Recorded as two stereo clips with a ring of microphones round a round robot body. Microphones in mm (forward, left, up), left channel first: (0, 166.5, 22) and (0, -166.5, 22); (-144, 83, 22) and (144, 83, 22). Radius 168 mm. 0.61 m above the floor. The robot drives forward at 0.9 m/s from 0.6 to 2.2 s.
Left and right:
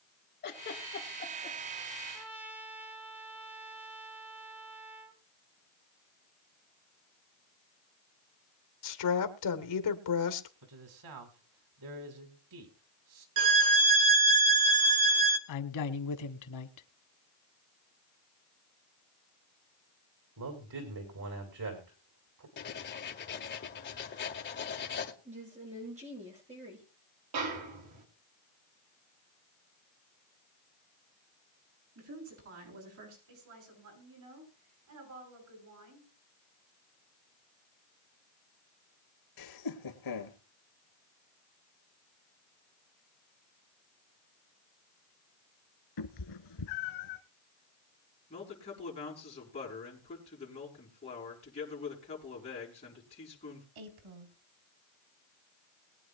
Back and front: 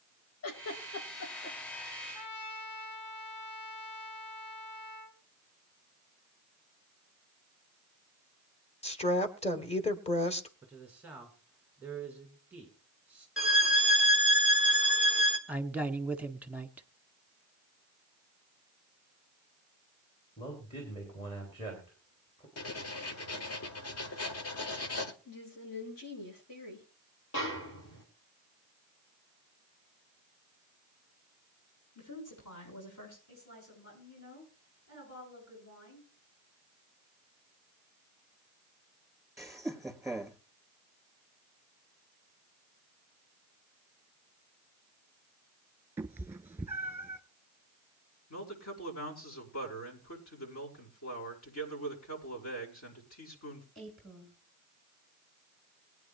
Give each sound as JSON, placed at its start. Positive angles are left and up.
{"t": 0.4, "sound": "a giggle", "azimuth_deg": 150, "distance_m": 3.0}
{"t": 2.1, "sound": "a trumpet", "azimuth_deg": -175, "distance_m": 2.5}
{"t": 8.8, "sound": "a woman speaking", "azimuth_deg": 115, "distance_m": 1.8}
{"t": 10.6, "sound": "a man speaking", "azimuth_deg": -85, "distance_m": 2.5}
{"t": 13.4, "sound": "a violin", "azimuth_deg": -90, "distance_m": 0.9}
{"t": 15.5, "sound": "a man speaking", "azimuth_deg": 85, "distance_m": 1.4}
{"t": 20.4, "sound": "a man speaking", "azimuth_deg": -110, "distance_m": 3.0}
{"t": 22.6, "sound": "writing", "azimuth_deg": 145, "distance_m": 1.6}
{"t": 25.2, "sound": "a woman speaking", "azimuth_deg": -160, "distance_m": 8.5}
{"t": 27.3, "sound": "a snare drum", "azimuth_deg": -125, "distance_m": 2.0}
{"t": 31.9, "sound": "a woman speaking", "azimuth_deg": -135, "distance_m": 7.0}
{"t": 33.3, "sound": "a woman speaking", "azimuth_deg": -120, "distance_m": 9.5}
{"t": 39.4, "sound": "laughter", "azimuth_deg": 90, "distance_m": 3.0}
{"t": 46.0, "sound": "a cat meowing", "azimuth_deg": 80, "distance_m": 1.6}
{"t": 48.3, "sound": "a man speaking", "azimuth_deg": 160, "distance_m": 6.0}
{"t": 53.8, "sound": "a woman speaking", "azimuth_deg": -90, "distance_m": 3.5}